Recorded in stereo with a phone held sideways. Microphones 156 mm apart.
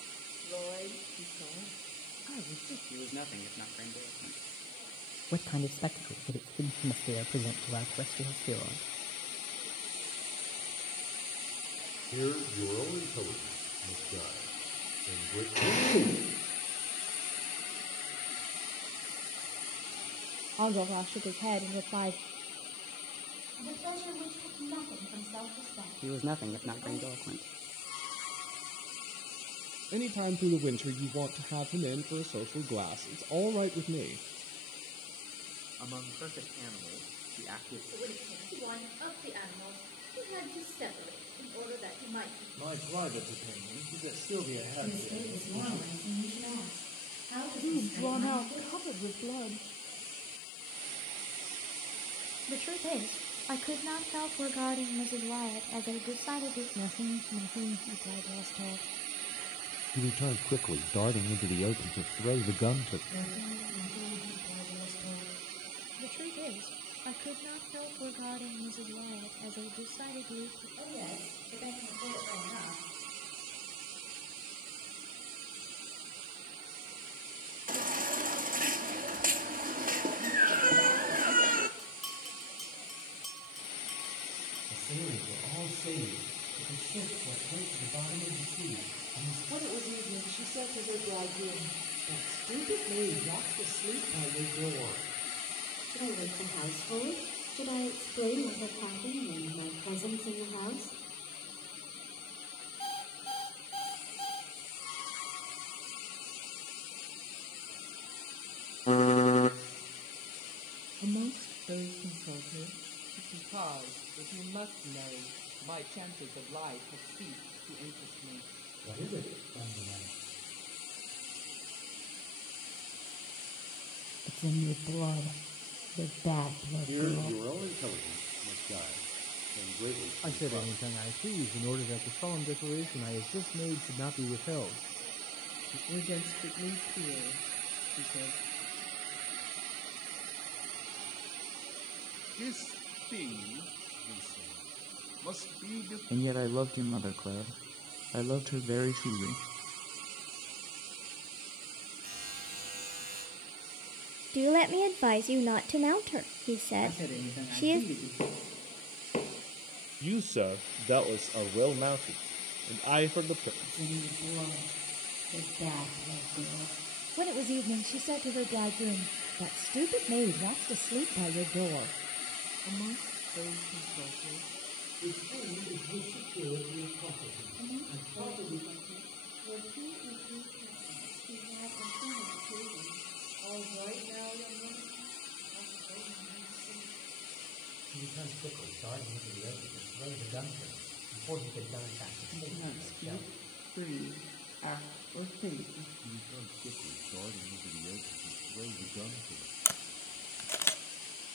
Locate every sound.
0.4 s a woman speaking: 10° left (ahead or behind), 3 m; by 2.8 s 25° left (ahead or behind), 1.8 m
2.9 s a man speaking: 70° left (ahead or behind), 1.6 m
5.3 s a man speaking: 30° left (ahead or behind), 0.6 m
12.1 s a man speaking: 35° left (ahead or behind), 3 m
15.6 s a drill: 50° left (ahead or behind), 5 m
20.6 s a woman speaking: 50° right (ahead or behind), 0.5 m
23.6 s a woman speaking: 30° right (ahead or behind), 7 m
26.0 s a man speaking: 20° right (ahead or behind), 0.6 m
29.9 s a man speaking: 50° right (ahead or behind), 0.6 m
35.8 s a man speaking: 15° right (ahead or behind), 2 m
37.9 s a woman speaking: 70° right (ahead or behind), 3.5 m
42.6 s a man speaking: 50° right (ahead or behind), 3 m
44.8 s a woman speaking: 85° right, 8.5 m
47.6 s a woman speaking: 40° left (ahead or behind), 1.8 m
52.5 s a woman speaking: 10° right (ahead or behind), 1.8 m
56.8 s a woman speaking: 45° right (ahead or behind), 0.6 m
60.0 s a man speaking: 40° left (ahead or behind), 0.7 m
63.1 s a woman speaking: 70° left (ahead or behind), 4 m
66.0 s a woman speaking: 75° right (ahead or behind), 1.4 m
70.8 s a woman speaking: 75° right (ahead or behind), 8 m
77.7 s a baby crying: 65° right (ahead or behind), 1.3 m
81.8 s a bell: centre (ahead or behind), 4 m
84.7 s a man speaking: 45° right (ahead or behind), 6 m
89.5 s a woman speaking: 50° right (ahead or behind), 4 m
95.9 s a woman speaking: 40° left (ahead or behind), 3.5 m
102.8 s an alarm clock: 40° left (ahead or behind), 1.7 m
108.9 s typing on a keyboard: 50° left (ahead or behind), 1.1 m
111.0 s a woman speaking: 75° right (ahead or behind), 1.6 m
113.3 s a woman speaking: 45° right (ahead or behind), 2 m
118.8 s a man speaking: 50° right (ahead or behind), 5 m
124.3 s a woman speaking: 35° left (ahead or behind), 1.1 m
126.9 s a man speaking: 35° right (ahead or behind), 2.5 m
130.2 s a man speaking: 25° left (ahead or behind), 0.7 m
135.9 s a woman speaking: 75° left (ahead or behind), 1.6 m
142.4 s a man speaking: centre (ahead or behind), 2.5 m
146.1 s a woman speaking: 30° right (ahead or behind), 0.8 m
152.0 s a buzzer: 70° right (ahead or behind), 7 m
154.3 s a woman speaking: 60° right (ahead or behind), 0.6 m
156.8 s a man speaking: 65° left (ahead or behind), 2.5 m
158.2 s knocking: 50° left (ahead or behind), 1.1 m
160.0 s a man speaking: 50° right (ahead or behind), 0.7 m
163.6 s a woman speaking: 45° right (ahead or behind), 3 m
167.2 s a woman speaking: 60° right (ahead or behind), 1.1 m
172.6 s a woman speaking: 15° left (ahead or behind), 1.4 m
175.0 s a man speaking: 45° right (ahead or behind), 4.5 m
177.6 s a woman speaking: 85° right, 3.5 m
183.4 s a woman speaking: 65° right (ahead or behind), 5.5 m
187.9 s a man speaking: 15° right (ahead or behind), 6.5 m
192.3 s a woman speaking: 45° left (ahead or behind), 2.5 m
196.0 s a man speaking: 20° right (ahead or behind), 1.9 m
199.7 s a camera shutter: 15° left (ahead or behind), 0.8 m